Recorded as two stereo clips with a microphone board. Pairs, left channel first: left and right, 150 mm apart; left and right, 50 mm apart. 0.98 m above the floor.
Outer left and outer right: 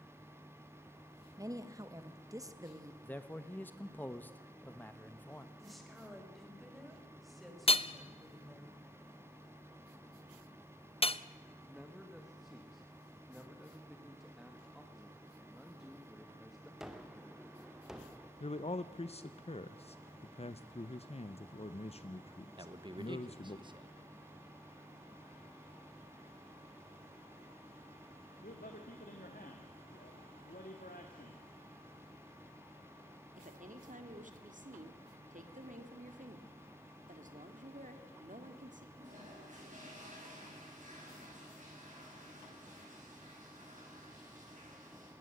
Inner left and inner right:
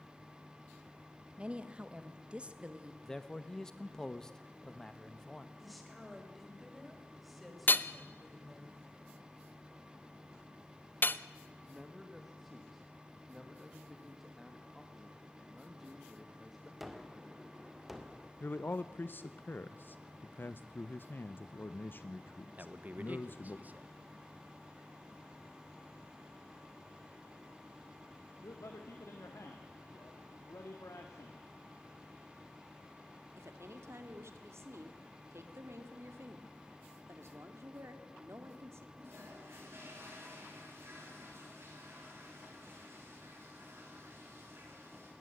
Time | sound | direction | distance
1.4 | a woman speaking | 25° right (ahead or behind) | 1.3 m
3.0 | a man speaking | 15° left (ahead or behind) | 1.0 m
5.6 | a woman speaking | centre (ahead or behind) | 4 m
7.7 | hammering | 40° left (ahead or behind) | 0.7 m
11.7 | a man speaking | centre (ahead or behind) | 1.8 m
16.8 | a gunshot | 5° right (ahead or behind) | 1.7 m
18.4 | a man speaking | 45° left (ahead or behind) | 0.7 m
22.6 | a man speaking | 30° right (ahead or behind) | 1.1 m
28.4 | a man speaking | 80° left | 1.9 m
33.4 | a woman speaking | 60° right (ahead or behind) | 2 m
39.0 | a toilet flushing | 60° right (ahead or behind) | 7.5 m